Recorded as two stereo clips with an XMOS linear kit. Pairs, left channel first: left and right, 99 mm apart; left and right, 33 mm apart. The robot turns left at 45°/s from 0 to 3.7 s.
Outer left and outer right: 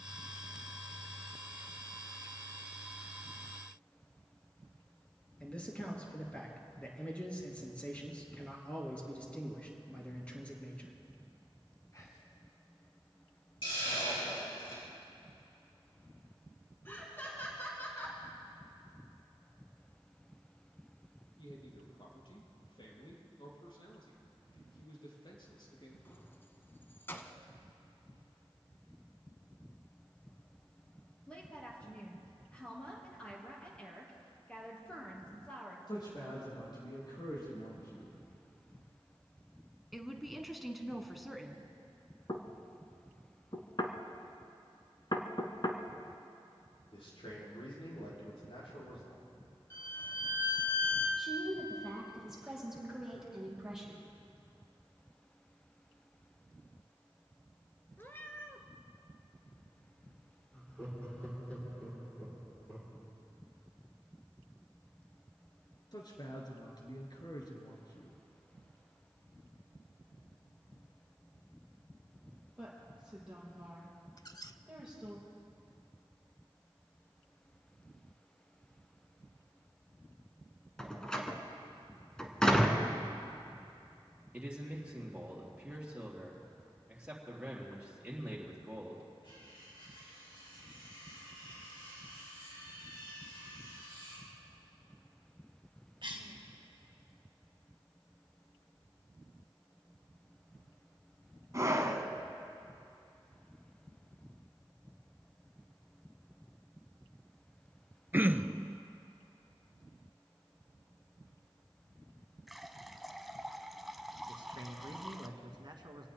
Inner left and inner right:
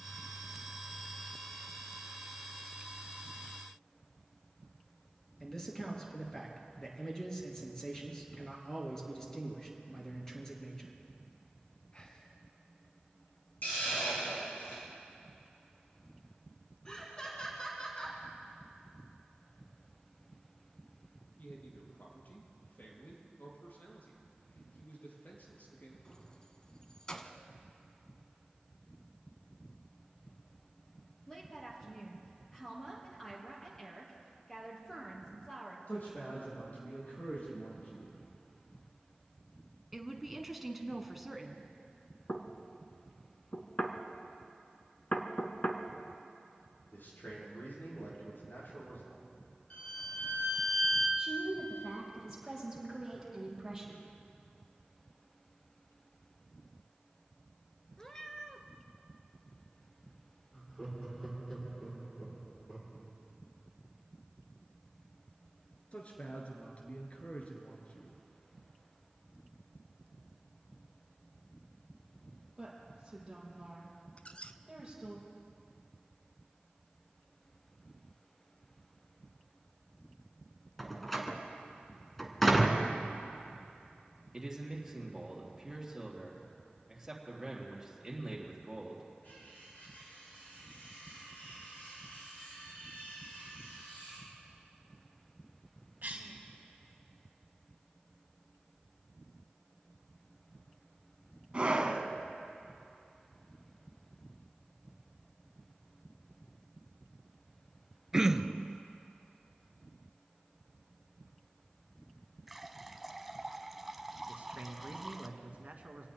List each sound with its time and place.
5.4 s a man speaking: 10° left (ahead or behind), 3.5 m
11.9 s whispering: 35° left (ahead or behind), 1.6 m
13.6 s a hiss: 60° left (ahead or behind), 5.5 m
16.9 s laughter: 20° left (ahead or behind), 2 m
21.4 s a man speaking: 55° left (ahead or behind), 4 m
26.1 s keys jangling: 25° left (ahead or behind), 1.0 m
31.3 s a woman speaking: 10° left (ahead or behind), 4 m
35.9 s a man speaking: 45° left (ahead or behind), 5.5 m
39.9 s a woman speaking: centre (ahead or behind), 1.5 m
42.3 s knocking: 50° left (ahead or behind), 1.2 m
46.9 s a man speaking: 65° left (ahead or behind), 6.5 m
49.7 s a violin: 30° left (ahead or behind), 3 m
51.2 s a woman speaking: 5° right (ahead or behind), 6 m
58.0 s a cat meowing: 25° left (ahead or behind), 1.3 m
60.5 s laughter: 15° left (ahead or behind), 7.5 m
65.9 s a man speaking: 45° left (ahead or behind), 2.5 m
72.6 s a woman speaking: 10° right (ahead or behind), 5 m
74.2 s a squeak: 40° left (ahead or behind), 0.5 m
80.8 s a door slam: 10° left (ahead or behind), 1.6 m
84.3 s a man speaking: 15° right (ahead or behind), 3.5 m
89.2 s cutlery clinking: 65° left (ahead or behind), 7 m
96.0 s a cough: 55° right (ahead or behind), 2.5 m
101.5 s a scream: 35° right (ahead or behind), 1.4 m
108.1 s throat clearing: 20° right (ahead or behind), 0.5 m
112.5 s a running tap: centre (ahead or behind), 0.8 m
114.3 s a man speaking: 50° right (ahead or behind), 1.8 m